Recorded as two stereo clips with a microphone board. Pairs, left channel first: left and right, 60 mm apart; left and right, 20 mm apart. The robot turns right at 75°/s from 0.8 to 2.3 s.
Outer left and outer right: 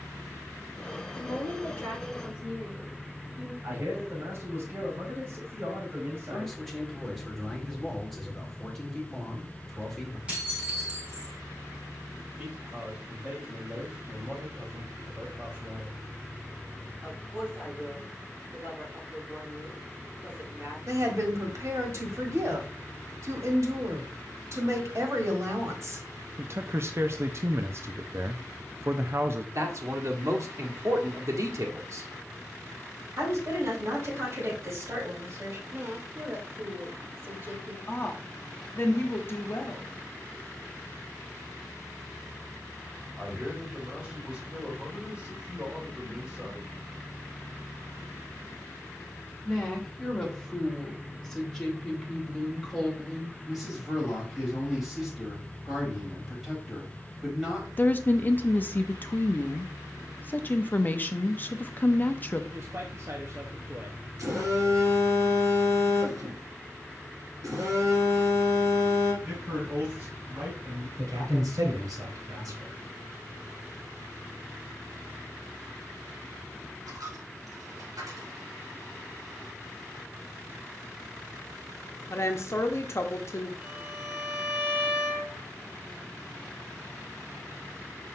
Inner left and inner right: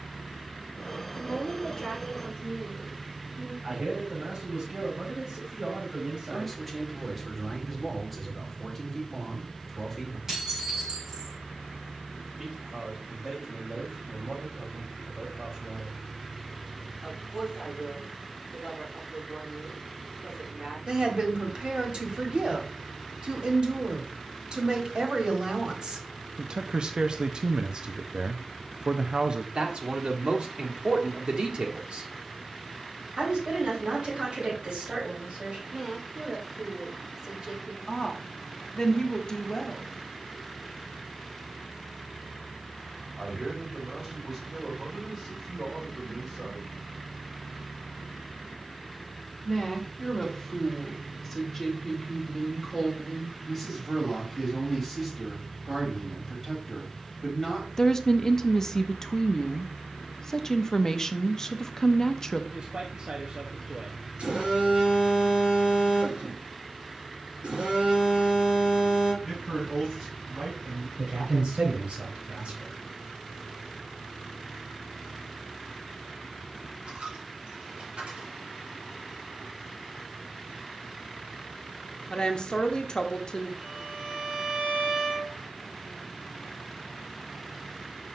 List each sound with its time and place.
1.1 s a woman speaking: 110° left, 3.5 m; by 3.5 s 165° right, 3.5 m
3.6 s a man speaking: 40° right (ahead or behind), 5 m
6.3 s a man speaking: 5° left (ahead or behind), 2.5 m
10.3 s dishes clattering: 20° right (ahead or behind), 4.5 m
12.4 s a man speaking: 25° right (ahead or behind), 4.5 m
17.0 s a woman speaking: 30° right (ahead or behind), 5 m
20.9 s a woman speaking: 55° right (ahead or behind), 1.6 m
26.4 s a man speaking: 45° right (ahead or behind), 0.6 m
29.6 s a man speaking: 60° right (ahead or behind), 1.4 m
33.2 s a woman speaking: 50° right (ahead or behind), 4 m
35.7 s a woman speaking: 40° right (ahead or behind), 1.4 m
37.9 s a woman speaking: 40° left (ahead or behind), 1.3 m
43.2 s a man speaking: 15° right (ahead or behind), 4.5 m
49.5 s a woman speaking: 10° left (ahead or behind), 2.5 m
53.5 s a man speaking: 5° right (ahead or behind), 4 m
57.8 s a woman speaking: 30° left (ahead or behind), 0.7 m
62.5 s a man speaking: 45° right (ahead or behind), 0.8 m
64.2 s a phone buzzing: 70° right (ahead or behind), 4 m
69.2 s a man speaking: 35° right (ahead or behind), 4.5 m
71.0 s a man speaking: 80° right, 3.5 m
76.9 s a dropped coin: 80° right, 3 m
82.1 s a woman speaking: 50° left (ahead or behind), 0.9 m
83.6 s a violin: 25° right (ahead or behind), 5 m